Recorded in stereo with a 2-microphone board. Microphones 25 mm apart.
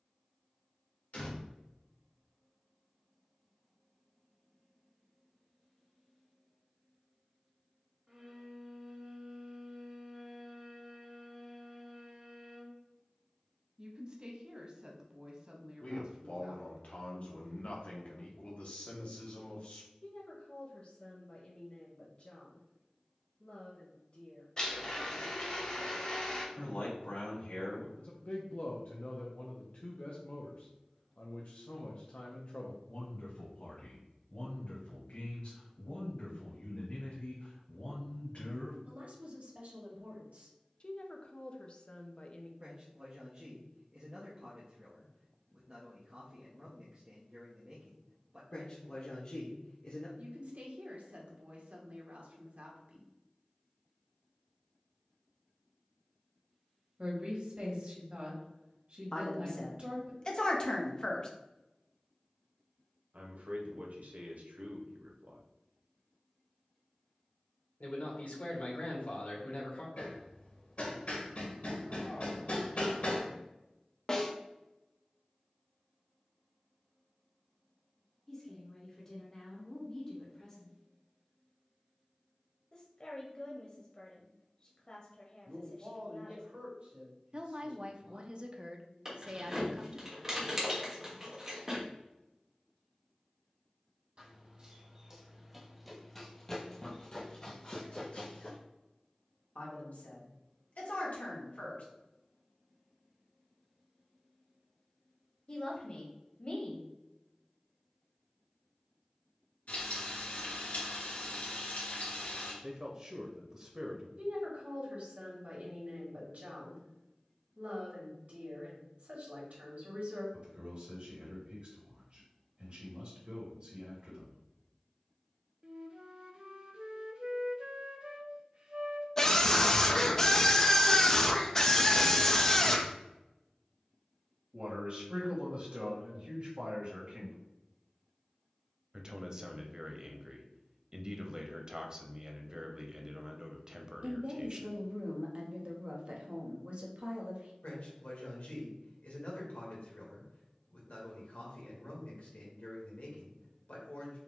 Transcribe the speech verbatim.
We have fallen on times when nothing can equal the cynicism of sp- She never called her son by any name but John. Love and dear. Her light brown hair. It's a big blow to know that one of the two best motors, on which so much time and trouble. Wonderful party, wonderful games, wonderful unanimity, wonder... Less was of special importance. She never called her son by any... French Valjean G is another clouded thriller, with not only coffee and rum mixed in during the making, but French Valjean G is another... You can stay here, said the boy, suddenly aroused from his Applebee. For a brief space, she thought she'd been like said. Dorp. It's our turn first. I'm afraid that what you say is true, he replied. It would not be square to my grandfather, who never harmed... He's getting ready for dinner now and won't need you at present. This is very good, Missus Vernon. She clasped her hands You'll as if she could not... get hurt, said Tell my wife what has occurred. Say I will come to her. Ivelem said. It's our turn first. He loved me. Me. They felt sure that the spirit of... She never called her son by any name but John. Love and dear and such like terms were reserved. But the girl said she had her pigs to watch, and she must go and see after them. Water is sprinkled on the stone, and huge fires are kindled. Her tone had sounded very angry. Indeed, of late, her talks with me had invariably ended on a note of temper irritation. In Betty's little room under the roof at home was a pile of... French Valjean G is another clouded thriller, with not only coffee and rum mixed in during the making, but orange...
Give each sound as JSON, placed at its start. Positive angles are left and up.
{"t": 1.1, "sound": "a door slam", "side_deg": 70, "distance_m": 1.7}
{"t": 8.1, "sound": "a violin", "side_deg": -15, "distance_m": 1.0}
{"t": 13.8, "sound": "a woman speaking", "side_deg": -35, "distance_m": 0.7}
{"t": 15.8, "sound": "a man speaking", "side_deg": 60, "distance_m": 0.8}
{"t": 20.0, "sound": "a woman speaking", "side_deg": 65, "distance_m": 1.6}
{"t": 24.6, "sound": "a blender", "side_deg": 35, "distance_m": 1.3}
{"t": 26.6, "sound": "a man speaking", "side_deg": 80, "distance_m": 2.0}
{"t": 28.0, "sound": "a man speaking", "side_deg": 70, "distance_m": 0.6}
{"t": 32.9, "sound": "a man speaking", "side_deg": 60, "distance_m": 1.3}
{"t": 38.9, "sound": "a woman speaking", "side_deg": -65, "distance_m": 1.7}
{"t": 40.8, "sound": "a woman speaking", "side_deg": 45, "distance_m": 0.7}
{"t": 42.6, "sound": "a man speaking", "side_deg": -30, "distance_m": 0.8}
{"t": 48.5, "sound": "a man speaking", "side_deg": 65, "distance_m": 0.8}
{"t": 50.2, "sound": "a woman speaking", "side_deg": -75, "distance_m": 1.3}
{"t": 57.0, "sound": "a woman speaking", "side_deg": -45, "distance_m": 1.7}
{"t": 59.1, "sound": "a woman speaking", "side_deg": 35, "distance_m": 0.8}
{"t": 63.1, "sound": "a man speaking", "side_deg": -80, "distance_m": 1.0}
{"t": 67.8, "sound": "a man speaking", "side_deg": 85, "distance_m": 1.6}
{"t": 70.0, "sound": "hammering", "side_deg": 60, "distance_m": 1.0}
{"t": 74.1, "sound": "a snare drum", "side_deg": 30, "distance_m": 0.9}
{"t": 78.3, "sound": "a woman speaking", "side_deg": 20, "distance_m": 1.0}
{"t": 82.7, "sound": "a woman speaking", "side_deg": 35, "distance_m": 0.7}
{"t": 85.5, "sound": "a man speaking", "side_deg": -50, "distance_m": 1.7}
{"t": 87.3, "sound": "a woman speaking", "side_deg": -40, "distance_m": 0.5}
{"t": 89.0, "sound": "keys jangling", "side_deg": -20, "distance_m": 1.2}
{"t": 94.2, "sound": "running footsteps", "side_deg": -40, "distance_m": 2.0}
{"t": 99.5, "sound": "a woman speaking", "side_deg": 80, "distance_m": 1.5}
{"t": 105.5, "sound": "a woman speaking", "side_deg": 55, "distance_m": 0.9}
{"t": 109.7, "sound": "frying", "side_deg": 65, "distance_m": 2.0}
{"t": 112.6, "sound": "a man speaking", "side_deg": -40, "distance_m": 0.6}
{"t": 114.2, "sound": "a woman speaking", "side_deg": -85, "distance_m": 1.7}
{"t": 120.3, "sound": "a man speaking", "side_deg": -45, "distance_m": 1.7}
{"t": 125.6, "sound": "a flute", "side_deg": -35, "distance_m": 0.5}
{"t": 129.2, "sound": "a scream", "side_deg": 25, "distance_m": 0.6}
{"t": 134.5, "sound": "a man speaking", "side_deg": -45, "distance_m": 1.7}
{"t": 138.9, "sound": "a man speaking", "side_deg": -30, "distance_m": 0.6}
{"t": 144.0, "sound": "a woman speaking", "side_deg": -50, "distance_m": 1.0}
{"t": 147.6, "sound": "a man speaking", "side_deg": 80, "distance_m": 1.8}